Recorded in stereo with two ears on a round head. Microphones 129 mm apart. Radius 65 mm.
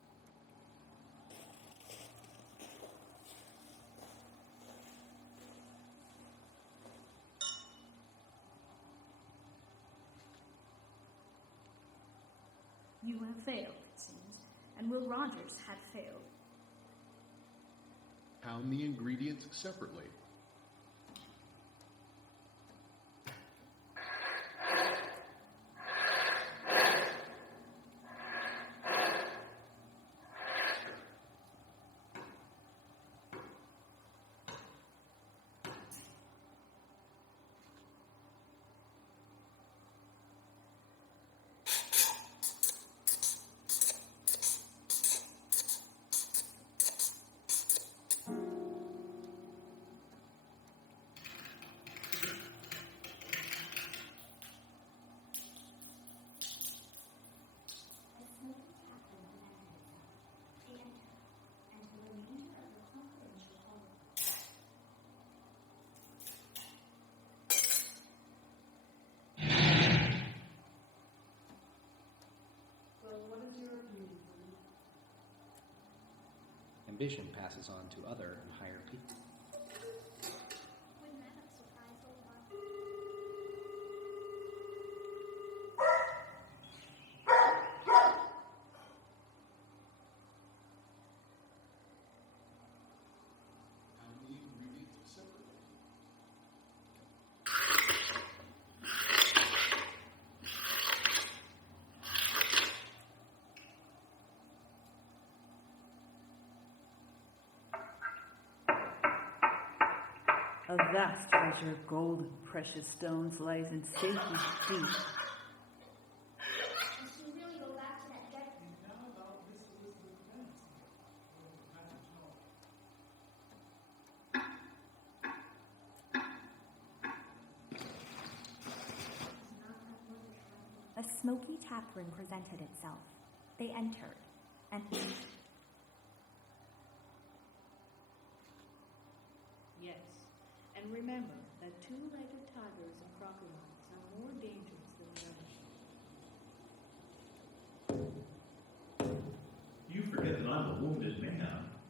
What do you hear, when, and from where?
1.3 s footsteps: 35° left (ahead or behind), 0.9 m
7.4 s a clink: 30° right (ahead or behind), 0.6 m
13.0 s a woman speaking: 15° right (ahead or behind), 0.7 m
18.4 s a man speaking: 5° left (ahead or behind), 0.6 m
21.1 s a drawer: 65° left (ahead or behind), 1.3 m
24.0 s breathing: 10° left (ahead or behind), 1.4 m
30.9 s chopping: 55° left (ahead or behind), 3.5 m
35.9 s a clunk: 25° right (ahead or behind), 4.5 m
41.7 s writing: 80° left, 0.7 m
48.3 s a piano: 10° right (ahead or behind), 1.1 m
51.2 s typing on a keyboard: 70° left (ahead or behind), 2.5 m
54.2 s a crack: 10° right (ahead or behind), 5 m
58.1 s a woman speaking: 45° right (ahead or behind), 4 m
64.2 s a camera shutter: 45° left (ahead or behind), 4.5 m
67.5 s breaking glass: 65° left (ahead or behind), 0.9 m
69.4 s a door slam: 40° right (ahead or behind), 3.5 m
73.0 s a woman speaking: 15° right (ahead or behind), 2.5 m
76.9 s a man speaking: 35° right (ahead or behind), 0.7 m
79.1 s a chime: 65° right (ahead or behind), 1.1 m
81.0 s a woman speaking: 5° left (ahead or behind), 1.6 m
82.5 s a ringtone: centre (ahead or behind), 3 m
85.8 s a dog barking: 20° left (ahead or behind), 2.5 m
88.7 s whispering: 20° left (ahead or behind), 0.7 m
93.9 s a man speaking: 35° left (ahead or behind), 2 m
97.5 s scissors: 10° right (ahead or behind), 1.0 m
103.5 s a finger snap: 65° left (ahead or behind), 5.5 m
107.7 s hammering: 5° right (ahead or behind), 1.0 m
110.7 s a woman speaking: 15° left (ahead or behind), 0.7 m
113.9 s laughter: 10° left (ahead or behind), 3.5 m
117.0 s a woman speaking: 5° right (ahead or behind), 3.5 m
118.6 s a woman speaking: 45° left (ahead or behind), 6 m
124.3 s ticking: 65° left (ahead or behind), 1.7 m
127.7 s a zipper: 70° left (ahead or behind), 1.2 m
129.4 s a woman speaking: 25° right (ahead or behind), 5.5 m
131.0 s a woman speaking: 15° left (ahead or behind), 0.6 m
134.9 s a snare drum: 45° left (ahead or behind), 5.5 m
139.8 s a woman speaking: 50° left (ahead or behind), 1.1 m
145.2 s tapping: 40° left (ahead or behind), 0.9 m
149.9 s a man speaking: 45° left (ahead or behind), 5.5 m